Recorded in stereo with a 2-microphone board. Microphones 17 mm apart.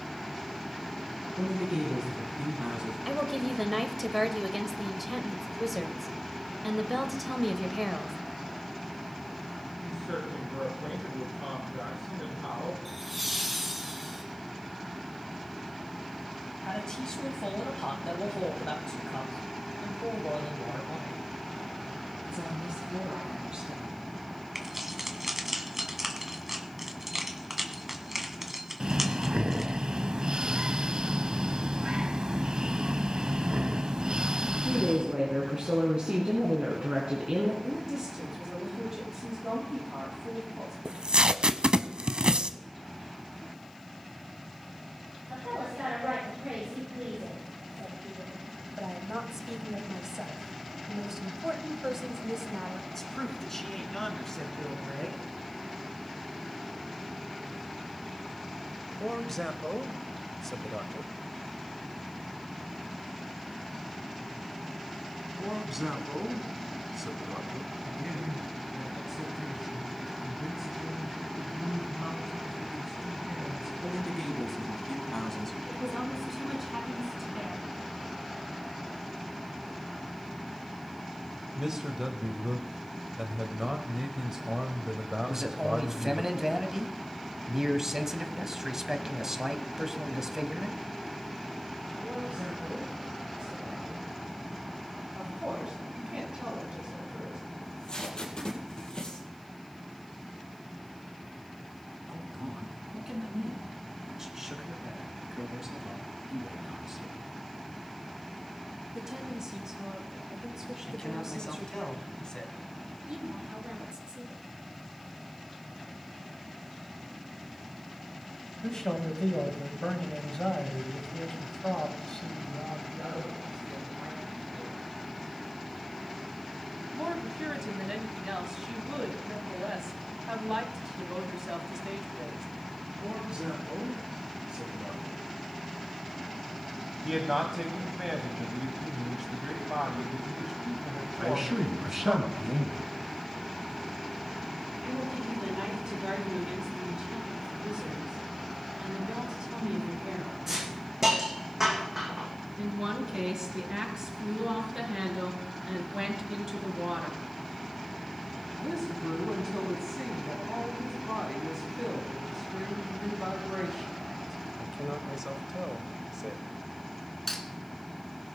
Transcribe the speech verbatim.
I will give you the knife to guard you against the enchantments of wizards, and the bell to tell me of your perils. You certainly were acquainted with Tom Jackson and how. Had a teaspoon full in a pot that will hold about two cups, and pour boiling water on it. It's on this floor, I understand. Days later, Priscilla received another note directed in. In the distance was a little gypsy's donkey cart full of pots. A fellow's got a right to praise he pleases, said Peter. But I am not speaking of myself. The most important persons in this matter. It's proof that she ain't yonder, said Bill Gregg. For example, said the doctor. For example, said the doctor, in an exultation, convinced him to move mountains with his two hands, pulling the gables of a few houses. It was almost too much happiness to bear. Mister Dudley looked, and had not Nathan's arm been about his body. Was it only feminine vanity? Mere sensitiveness respecting a slight personal disfigurement? Shall reveal the burning anxiety with which he thought to see beyond the other. More Puritan than anything else, she would, nevertheless, have liked to devote herself to stage plays. For example, said the doctor. He had not taken advantage of the opinion which the great body of the English people had formed. I assure you, I shall not be angry. I will give you the knife to guard you against the enchantments of wizards. And the bell to tell me of your perils. In one case, the axe flew off the handle and it went into the water. This grew until it seemed that all his body was filled with strange new vibrations. I cannot myself tell, he said.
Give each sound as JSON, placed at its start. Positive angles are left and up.
{"t": 1.4, "sound": "a man speaking", "side_deg": -55, "distance_m": 2.5}
{"t": 3.0, "sound": "a woman speaking", "side_deg": 0, "distance_m": 1.0}
{"t": 9.8, "sound": "a woman speaking", "side_deg": -10, "distance_m": 4.0}
{"t": 12.8, "sound": "laughter", "side_deg": -5, "distance_m": 2.5}
{"t": 16.6, "sound": "a man speaking", "side_deg": 45, "distance_m": 1.9}
{"t": 22.2, "sound": "a woman speaking", "side_deg": -75, "distance_m": 4.0}
{"t": 24.6, "sound": "keys jangling", "side_deg": -15, "distance_m": 1.7}
{"t": 28.8, "sound": "breathing", "side_deg": -50, "distance_m": 0.5}
{"t": 34.5, "sound": "a woman speaking", "side_deg": -70, "distance_m": 2.5}
{"t": 37.6, "sound": "a woman speaking", "side_deg": -35, "distance_m": 7.0}
{"t": 40.9, "sound": "tape being pulled", "side_deg": -65, "distance_m": 0.6}
{"t": 45.3, "sound": "a woman speaking", "side_deg": -55, "distance_m": 7.5}
{"t": 48.8, "sound": "a woman speaking", "side_deg": -20, "distance_m": 1.9}
{"t": 52.9, "sound": "a man speaking", "side_deg": 25, "distance_m": 3.0}
{"t": 59.0, "sound": "a man speaking", "side_deg": 15, "distance_m": 0.9}
{"t": 65.4, "sound": "a man speaking", "side_deg": -10, "distance_m": 2.0}
{"t": 67.8, "sound": "a man speaking", "side_deg": -10, "distance_m": 2.0}
{"t": 73.8, "sound": "a man speaking", "side_deg": 20, "distance_m": 3.0}
{"t": 75.7, "sound": "a woman speaking", "side_deg": -10, "distance_m": 3.5}
{"t": 81.5, "sound": "a man speaking", "side_deg": -30, "distance_m": 1.1}
{"t": 85.3, "sound": "a man speaking", "side_deg": -20, "distance_m": 1.5}
{"t": 92.0, "sound": "a man speaking", "side_deg": -65, "distance_m": 9.5}
{"t": 95.2, "sound": "a woman speaking", "side_deg": -55, "distance_m": 7.0}
{"t": 97.6, "sound": "tape being pulled", "side_deg": 55, "distance_m": 5.0}
{"t": 102.1, "sound": "a man speaking", "side_deg": -25, "distance_m": 4.0}
{"t": 108.9, "sound": "a woman speaking", "side_deg": -35, "distance_m": 1.2}
{"t": 110.9, "sound": "a man speaking", "side_deg": 55, "distance_m": 2.0}
{"t": 113.1, "sound": "a woman speaking", "side_deg": -75, "distance_m": 4.0}
{"t": 118.6, "sound": "a man speaking", "side_deg": 40, "distance_m": 2.0}
{"t": 122.9, "sound": "a man speaking", "side_deg": -70, "distance_m": 5.0}
{"t": 126.9, "sound": "a woman speaking", "side_deg": -35, "distance_m": 1.6}
{"t": 133.0, "sound": "a man speaking", "side_deg": -60, "distance_m": 6.0}
{"t": 137.0, "sound": "a man speaking", "side_deg": -25, "distance_m": 1.4}
{"t": 141.2, "sound": "a man speaking", "side_deg": -15, "distance_m": 3.5}
{"t": 144.8, "sound": "a woman speaking", "side_deg": -50, "distance_m": 8.0}
{"t": 150.5, "sound": "a hiss", "side_deg": -25, "distance_m": 6.5}
{"t": 152.6, "sound": "a woman speaking", "side_deg": -25, "distance_m": 4.5}
{"t": 158.5, "sound": "a woman speaking", "side_deg": -15, "distance_m": 2.0}
{"t": 164.6, "sound": "a man speaking", "side_deg": -20, "distance_m": 0.9}
{"t": 167.3, "sound": "cutlery clinking", "side_deg": 15, "distance_m": 2.0}